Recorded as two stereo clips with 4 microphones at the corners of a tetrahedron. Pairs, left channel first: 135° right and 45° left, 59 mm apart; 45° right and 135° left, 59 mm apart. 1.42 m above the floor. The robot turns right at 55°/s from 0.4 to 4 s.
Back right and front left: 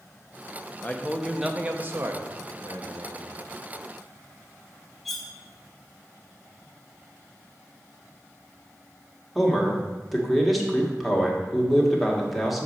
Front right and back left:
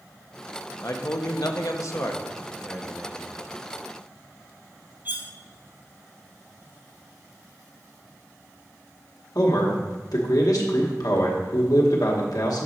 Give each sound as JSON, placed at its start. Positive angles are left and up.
{"t": 0.8, "sound": "a man speaking", "azimuth_deg": -70, "distance_m": 0.9}
{"t": 5.0, "sound": "cutlery clinking", "azimuth_deg": 145, "distance_m": 0.8}
{"t": 9.3, "sound": "a man speaking", "azimuth_deg": -45, "distance_m": 1.5}